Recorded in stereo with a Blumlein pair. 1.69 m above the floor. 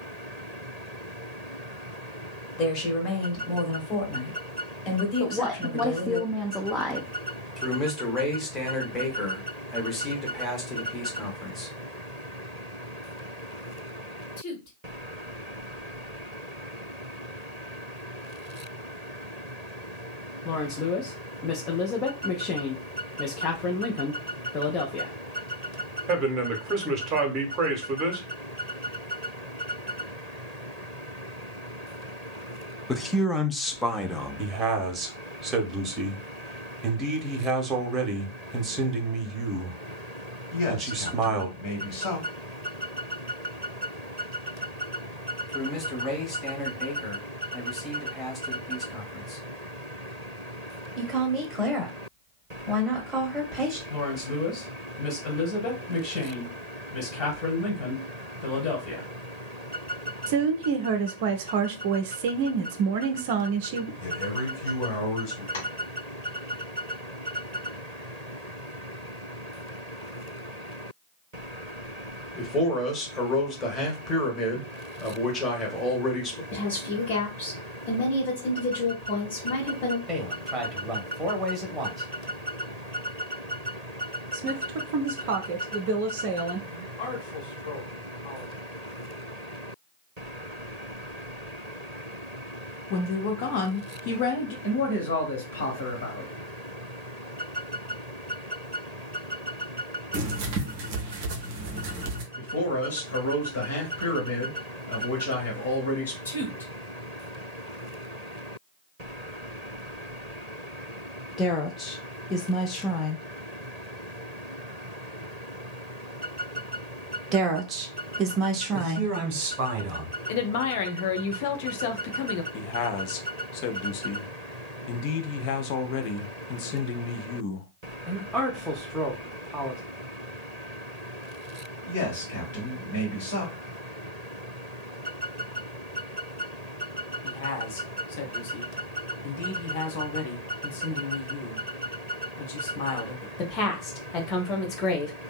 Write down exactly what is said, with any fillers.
There she remained more than a fortnight, and with the but exception what, of the what if the old man's alive? Through Mister Ray Stannard Baker, I received a pass to the peace conference. Toot. Lawrence Lewis, Miss Elizabeth McShane, Miss Catherine Lincoln, Philadelphia. Heaven and the Christmas time be praised for this. But here I'm spied on. He has, said Lucy. Indeed he has already, in sending me you. Yes, and she Captain, smiled. Maybe so. Through Mister Ray Stannard Baker, I received a pass to the peace conference. You call me Clara. Why not call her Patient? Lawrence Lewis, Miss Elizabeth McShane, Miss Catherine Lincoln, Philadelphia. Soon he heard his wife's harsh voice singing its morning song, and she... Yet every few hours... Before us arose the half-pyramid, of which I have already spoken. It has few gaps, and many of its individual points might have been... Balin tried to run four ways at once. Smith took from his pocket the bill of sale and... Artful stroke. When they were gone, he read... And what is all this pother about? Before us arose the half-pyramid, of which I have already... Toot. Darach is my shrine. Darach is my shrine. But here I'm spied on. In admiring her, you felt yourself becoming a... He has, said Lucy. Indeed he has already, in sending me you. An artful stroke of politics. Yes, Captain, maybe so. He has, said Lucy. Indeed he has already, in sending me you. And she smiled. The past had come from its grave,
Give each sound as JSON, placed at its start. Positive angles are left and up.
{"t": 2.6, "sound": "a woman speaking", "azimuth_deg": 30, "distance_m": 1.3}
{"t": 5.2, "sound": "a woman speaking", "azimuth_deg": 10, "distance_m": 0.5}
{"t": 7.6, "sound": "a man speaking", "azimuth_deg": 15, "distance_m": 1.0}
{"t": 14.4, "sound": "a woman speaking", "azimuth_deg": 50, "distance_m": 1.2}
{"t": 20.4, "sound": "a woman speaking", "azimuth_deg": 35, "distance_m": 0.6}
{"t": 26.1, "sound": "a man speaking", "azimuth_deg": -30, "distance_m": 0.9}
{"t": 32.9, "sound": "a man speaking", "azimuth_deg": 10, "distance_m": 0.5}
{"t": 34.4, "sound": "a man speaking", "azimuth_deg": -20, "distance_m": 0.8}
{"t": 40.5, "sound": "a man speaking", "azimuth_deg": 35, "distance_m": 1.3}
{"t": 45.5, "sound": "a man speaking", "azimuth_deg": 20, "distance_m": 1.1}
{"t": 51.0, "sound": "a woman speaking", "azimuth_deg": -10, "distance_m": 0.9}
{"t": 53.9, "sound": "a woman speaking", "azimuth_deg": 40, "distance_m": 1.4}
{"t": 60.3, "sound": "a woman speaking", "azimuth_deg": -50, "distance_m": 0.5}
{"t": 64.0, "sound": "a man speaking", "azimuth_deg": 40, "distance_m": 1.3}
{"t": 65.5, "sound": "tapping", "azimuth_deg": 60, "distance_m": 1.0}
{"t": 72.3, "sound": "a man speaking", "azimuth_deg": 20, "distance_m": 1.0}
{"t": 76.5, "sound": "a woman speaking", "azimuth_deg": 45, "distance_m": 1.0}
{"t": 80.1, "sound": "a man speaking", "azimuth_deg": -15, "distance_m": 0.9}
{"t": 84.3, "sound": "a woman speaking", "azimuth_deg": -45, "distance_m": 0.5}
{"t": 86.7, "sound": "a man speaking", "azimuth_deg": 35, "distance_m": 1.2}
{"t": 92.9, "sound": "a woman speaking", "azimuth_deg": 45, "distance_m": 0.5}
{"t": 94.6, "sound": "a man speaking", "azimuth_deg": 65, "distance_m": 1.2}
{"t": 100.1, "sound": "writing", "azimuth_deg": -45, "distance_m": 0.6}
{"t": 102.3, "sound": "a man speaking", "azimuth_deg": 65, "distance_m": 1.1}
{"t": 106.2, "sound": "a woman speaking", "azimuth_deg": 70, "distance_m": 1.1}
{"t": 111.3, "sound": "a woman speaking", "azimuth_deg": 15, "distance_m": 0.5}
{"t": 117.3, "sound": "a woman speaking", "azimuth_deg": -25, "distance_m": 0.5}
{"t": 118.7, "sound": "a man speaking", "azimuth_deg": -40, "distance_m": 1.0}
{"t": 120.3, "sound": "a woman speaking", "azimuth_deg": 50, "distance_m": 0.5}
{"t": 122.5, "sound": "a man speaking", "azimuth_deg": 45, "distance_m": 0.5}
{"t": 128.1, "sound": "a man speaking", "azimuth_deg": -5, "distance_m": 0.7}
{"t": 131.9, "sound": "a man speaking", "azimuth_deg": 60, "distance_m": 1.2}
{"t": 137.2, "sound": "a man speaking", "azimuth_deg": 55, "distance_m": 0.8}
{"t": 143.4, "sound": "a woman speaking", "azimuth_deg": 35, "distance_m": 0.8}